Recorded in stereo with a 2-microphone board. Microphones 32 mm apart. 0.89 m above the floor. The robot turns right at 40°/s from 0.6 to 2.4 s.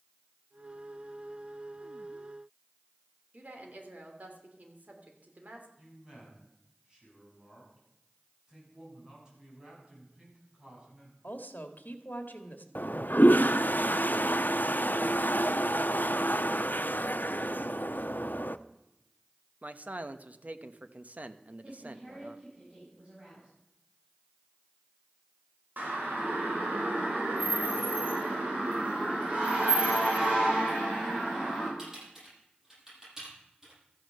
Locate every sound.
3.3 s a woman speaking: 55° right (ahead or behind), 2.5 m
5.8 s a man speaking: 25° right (ahead or behind), 7.5 m
11.2 s a woman speaking: 65° left (ahead or behind), 1.8 m
12.8 s a toilet flushing: 70° left (ahead or behind), 0.5 m
19.6 s a man speaking: 50° right (ahead or behind), 0.9 m
21.6 s a woman speaking: 35° right (ahead or behind), 4.5 m
25.8 s a siren: 65° right (ahead or behind), 4.5 m; by 31.7 s 30° right (ahead or behind), 7.5 m
31.8 s typing on a keyboard: 15° right (ahead or behind), 9 m